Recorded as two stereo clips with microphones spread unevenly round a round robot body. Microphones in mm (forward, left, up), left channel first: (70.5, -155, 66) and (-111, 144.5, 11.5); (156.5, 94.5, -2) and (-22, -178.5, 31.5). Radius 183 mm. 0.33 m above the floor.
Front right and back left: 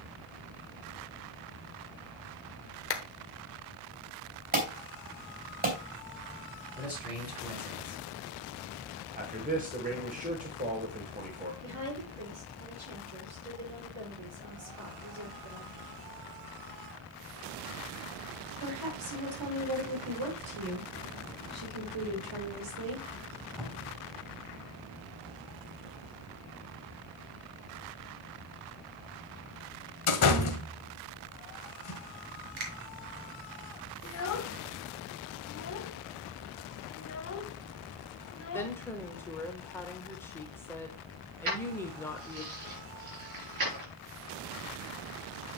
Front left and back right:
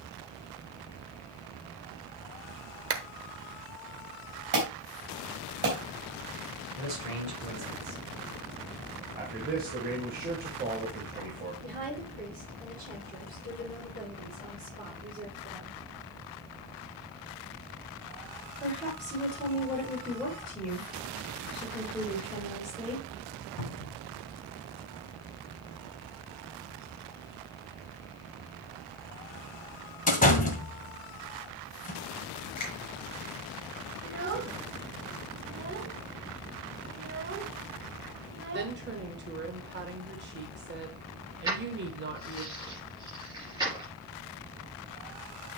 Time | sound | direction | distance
2.9 | a clap | 100° right | 1.2 m
4.5 | an alarm | 175° left | 3 m
6.8 | a man speaking | 155° right | 5 m
9.2 | a man speaking | 175° left | 1.4 m
11.6 | a woman speaking | 170° left | 6.5 m
18.6 | a woman speaking | 145° left | 5 m
23.6 | a cupboard door | 35° left | 1.9 m
30.1 | a door slam | 10° right | 1.6 m
32.6 | a finger snap | 130° left | 4 m
34.0 | a child speaking | 90° right | 1.1 m
38.5 | a woman speaking | 155° right | 1.3 m
41.5 | keys jangling | 155° left | 5.5 m